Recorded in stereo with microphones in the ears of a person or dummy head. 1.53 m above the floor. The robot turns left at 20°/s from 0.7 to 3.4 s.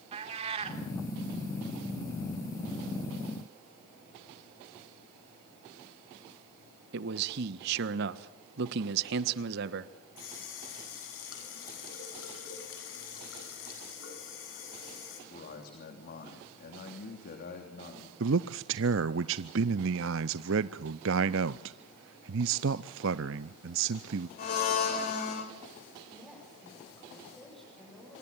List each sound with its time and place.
0.1 s a cat meowing: 35° right (ahead or behind), 2.5 m
6.9 s a man speaking: 60° right (ahead or behind), 1.4 m
10.2 s a running tap: 85° left, 9 m
15.3 s a man speaking: 55° left (ahead or behind), 3 m
18.2 s a man speaking: 65° right (ahead or behind), 0.6 m
24.4 s a blender: 50° left (ahead or behind), 4 m
26.1 s a woman speaking: centre (ahead or behind), 8.5 m